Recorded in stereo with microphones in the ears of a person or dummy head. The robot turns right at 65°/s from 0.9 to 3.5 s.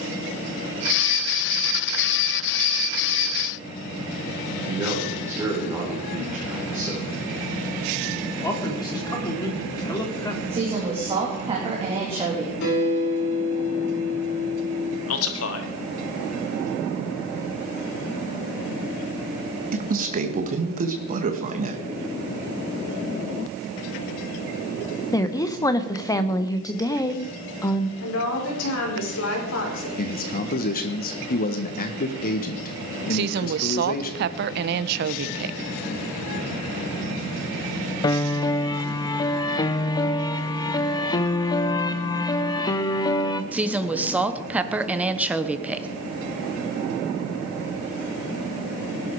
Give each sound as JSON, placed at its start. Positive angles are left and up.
{"t": 4.6, "sound": "a man speaking", "side_deg": -10, "distance_m": 4.0}
{"t": 8.4, "sound": "a man speaking", "side_deg": 25, "distance_m": 3.5}
{"t": 10.5, "sound": "a woman speaking", "side_deg": -20, "distance_m": 3.0}
{"t": 12.6, "sound": "a guitar", "side_deg": 65, "distance_m": 8.5}
{"t": 15.1, "sound": "a man speaking", "side_deg": 75, "distance_m": 2.5}
{"t": 19.7, "sound": "a man speaking", "side_deg": -40, "distance_m": 1.9}
{"t": 25.1, "sound": "a woman speaking", "side_deg": 25, "distance_m": 1.2}
{"t": 28.0, "sound": "a woman speaking", "side_deg": 85, "distance_m": 4.5}
{"t": 30.0, "sound": "a man speaking", "side_deg": 50, "distance_m": 1.4}
{"t": 33.1, "sound": "a woman speaking", "side_deg": -60, "distance_m": 0.9}
{"t": 38.0, "sound": "a piano", "side_deg": 30, "distance_m": 0.7}
{"t": 43.5, "sound": "a woman speaking", "side_deg": -10, "distance_m": 1.0}